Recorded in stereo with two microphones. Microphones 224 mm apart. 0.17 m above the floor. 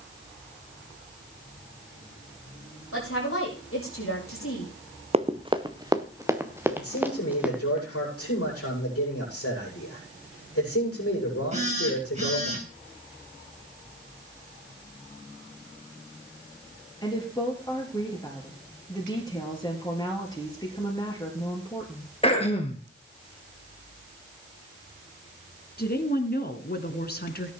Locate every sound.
2.9 s a woman speaking: 65° left (ahead or behind), 7 m
5.1 s running footsteps: 25° right (ahead or behind), 0.9 m; by 7.8 s 5° right (ahead or behind), 2 m
6.8 s a man speaking: 75° left (ahead or behind), 7.5 m
11.5 s a phone buzzing: 30° right (ahead or behind), 3.5 m
17.0 s a woman speaking: 15° left (ahead or behind), 4 m
22.2 s throat clearing: 25° left (ahead or behind), 2.5 m
25.8 s a woman speaking: 45° left (ahead or behind), 1.8 m